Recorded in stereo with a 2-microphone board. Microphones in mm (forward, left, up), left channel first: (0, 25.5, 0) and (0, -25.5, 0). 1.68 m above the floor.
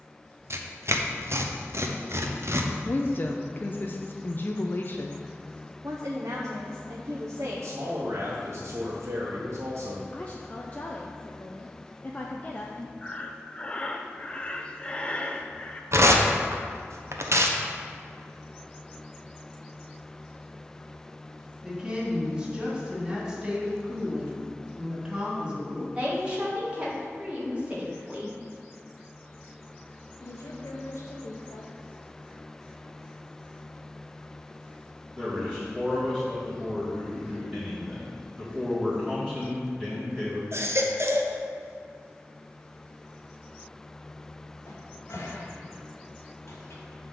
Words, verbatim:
Wisdom consists in jubilation. A smaller raft is a sort of ferry is also. They can be used just in that state of cooling when the top is a little. Lady Shani kept me for you safely. It is your privilege to do so. There were just four of us left aboard who could do anything. The four were Thompson, Dan, and Caleb.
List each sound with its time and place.
0.5 s tearing paper: 60° right (ahead or behind), 0.7 m
2.8 s a woman speaking: 40° left (ahead or behind), 0.6 m
5.8 s a woman speaking: 70° right (ahead or behind), 0.9 m
7.6 s a man speaking: 65° right (ahead or behind), 1.3 m
10.1 s a woman speaking: 25° left (ahead or behind), 0.6 m
13.0 s breathing: 20° left (ahead or behind), 0.6 m
15.9 s tearing paper: 65° right (ahead or behind), 0.8 m
21.6 s a woman speaking: 20° right (ahead or behind), 2.5 m
25.9 s a woman speaking: 25° right (ahead or behind), 2 m
30.2 s a woman speaking: 75° left (ahead or behind), 1.1 m
35.2 s a man speaking: 10° right (ahead or behind), 2.5 m
40.5 s a baby crying: 60° right (ahead or behind), 0.8 m
44.7 s a cupboard door: 60° left (ahead or behind), 2 m